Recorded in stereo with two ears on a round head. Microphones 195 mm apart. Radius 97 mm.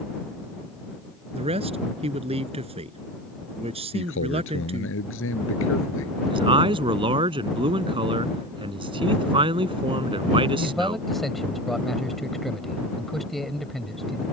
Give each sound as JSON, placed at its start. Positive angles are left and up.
{"t": 1.3, "sound": "a man speaking", "side_deg": -30}
{"t": 3.9, "sound": "a man speaking", "side_deg": 65}
{"t": 6.3, "sound": "a man speaking", "side_deg": -25}
{"t": 10.6, "sound": "a man speaking", "side_deg": 0}